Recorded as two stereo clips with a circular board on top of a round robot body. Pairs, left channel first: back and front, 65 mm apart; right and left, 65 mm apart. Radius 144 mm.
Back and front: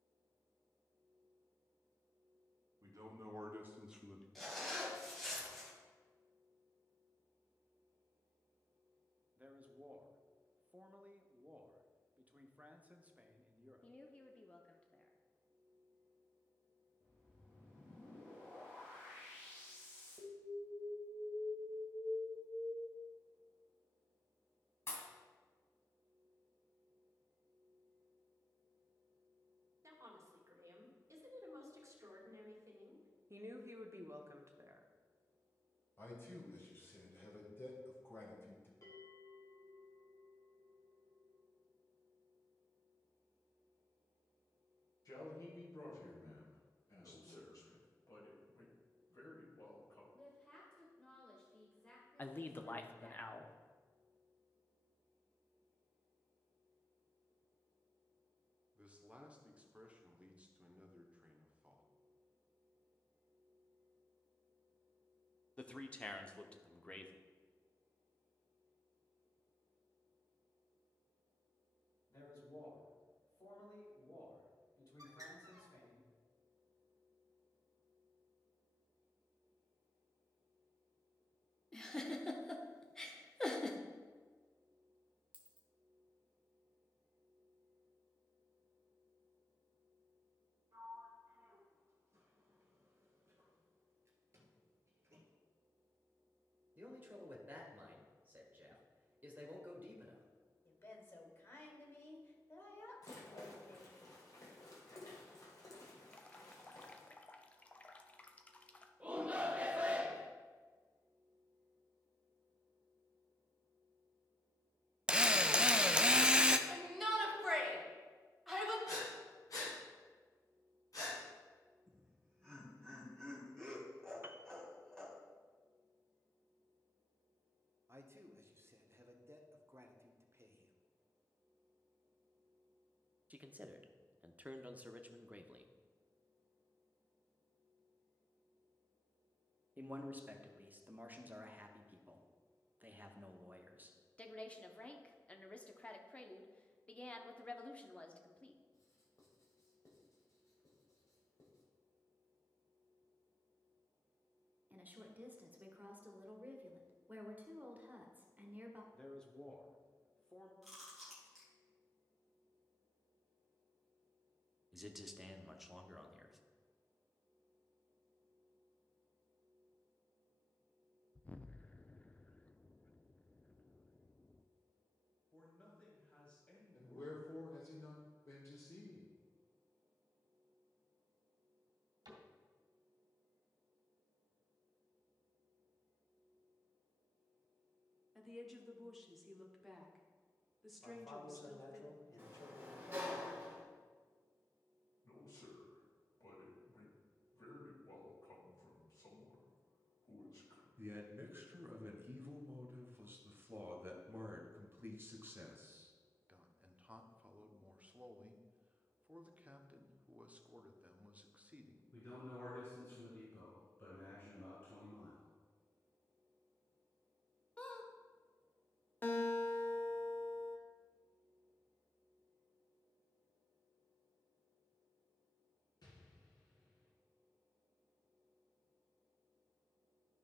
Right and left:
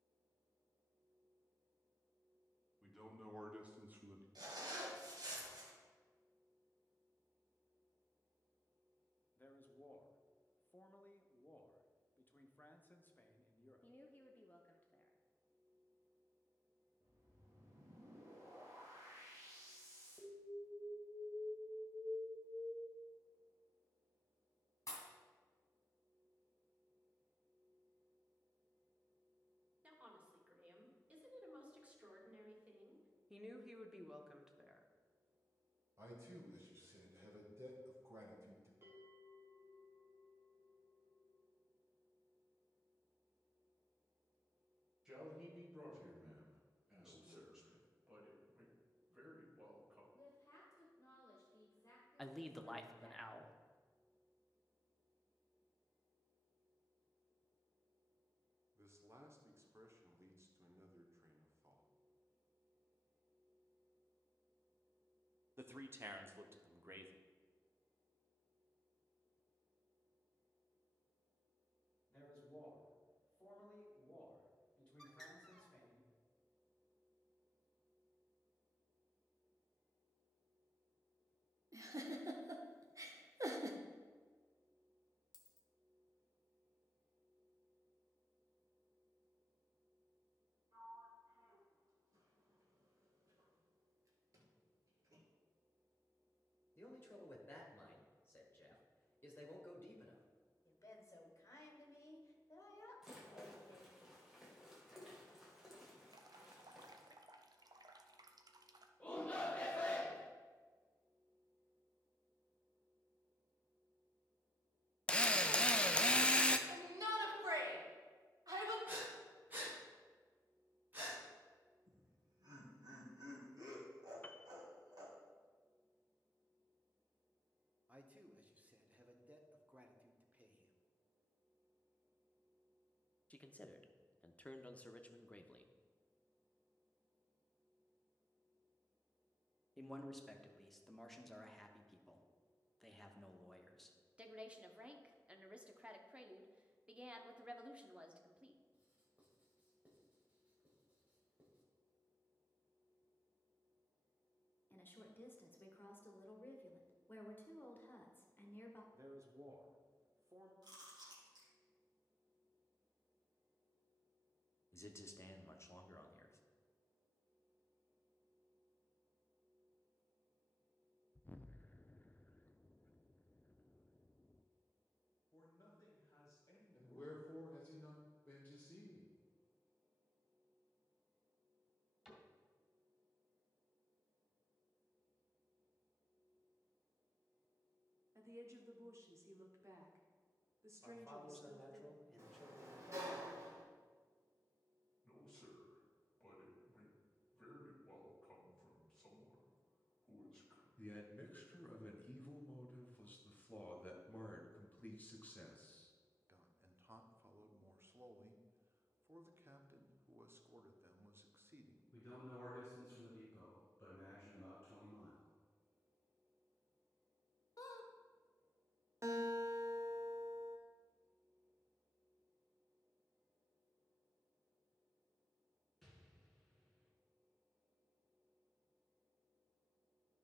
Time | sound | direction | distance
2.8 | a man speaking | straight ahead | 1.5 m
4.3 | a zipper | 95° left | 2 m
9.4 | a man speaking | 50° right | 1.1 m
13.8 | a woman speaking | 125° right | 0.9 m
17.0 | a whoosh | 125° left | 3.5 m
20.2 | an alarm | 15° right | 1.8 m
24.9 | a pop | 130° right | 2.5 m
29.8 | a woman speaking | 25° left | 2 m
33.3 | a woman speaking | 10° left | 1.1 m
36.0 | a man speaking | 130° left | 3 m
38.8 | a bell | 145° left | 2.5 m
45.0 | a man speaking | 170° left | 3 m
47.0 | a man speaking | 165° left | 3 m
50.1 | a woman speaking | 120° right | 1.9 m
52.2 | a man speaking | 175° right | 0.9 m
58.8 | a man speaking | 65° left | 1.5 m
65.6 | a man speaking | 120° left | 1.0 m
72.1 | a man speaking | 165° right | 4 m
75.0 | a bird | 5° right | 2.0 m
81.7 | a giggle | 100° left | 1.1 m
85.3 | a dropped coin | 70° right | 1.1 m
90.7 | a sliding door | 55° left | 1.5 m
96.8 | a man speaking | 50° right | 1.5 m
100.7 | a woman speaking | 130° right | 1.9 m
103.0 | a rattle | 175° left | 2.5 m
106.1 | dripping | 110° left | 0.6 m
109.0 | a shout | 45° right | 1.0 m
115.1 | a drill | 50° right | 0.8 m
116.7 | a shout | 90° left | 2.5 m
118.9 | breathing | 155° left | 2.5 m
121.9 | laughter | 100° left | 3 m
124.2 | a piano | 35° right | 0.7 m
127.9 | a man speaking | 30° left | 1.2 m
133.3 | a man speaking | 40° right | 0.9 m
139.8 | a man speaking | 5° right | 1.2 m
144.2 | a woman speaking | 140° left | 1.1 m
148.7 | writing | 155° left | 2 m
154.7 | a woman speaking | 50° right | 1.5 m
158.9 | a man speaking | 110° left | 1.2 m
160.6 | chewing | 90° left | 2.5 m
164.7 | a man speaking | 85° right | 1.2 m
171.2 | an explosion | 130° right | 0.5 m
175.3 | a man speaking | 120° right | 2 m
176.7 | a man speaking | 150° right | 1.5 m
182.1 | a cupboard door | 5° left | 2 m
188.2 | a woman speaking | 90° left | 1.8 m
190.8 | a man speaking | 175° right | 2.0 m
192.2 | a sliding door | 55° left | 2.5 m
195.0 | a man speaking | 165° right | 4 m
200.8 | a man speaking | 35° right | 1.8 m
206.3 | a man speaking | 60° left | 1.1 m
211.9 | a man speaking | 135° right | 3 m
217.6 | a squeak | 110° right | 1.4 m
219.0 | a guitar | 125° left | 1.3 m
225.8 | an explosion | straight behind | 2.0 m